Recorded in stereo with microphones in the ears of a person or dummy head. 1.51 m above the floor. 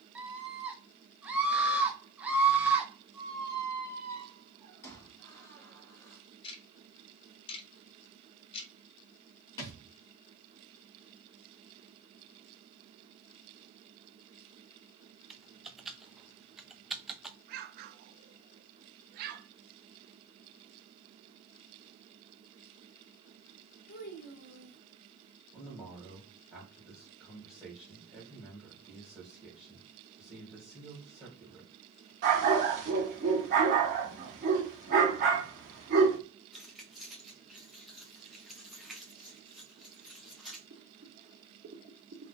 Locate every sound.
0.1 s a scream: 10° right (ahead or behind), 0.6 m
3.1 s a squeak: 10° left (ahead or behind), 2.5 m
6.4 s ticking: 30° left (ahead or behind), 1.0 m
9.6 s a thud: 15° left (ahead or behind), 1.4 m
15.3 s typing on a keyboard: 5° right (ahead or behind), 0.5 m
17.5 s an explosion: 55° right (ahead or behind), 0.6 m
23.9 s a child speaking: 45° left (ahead or behind), 1.1 m
25.5 s a man speaking: centre (ahead or behind), 2.5 m
32.2 s a dog barking: 50° right (ahead or behind), 1.5 m
36.5 s keys jangling: centre (ahead or behind), 1.2 m
40.7 s boiling: 40° right (ahead or behind), 1.2 m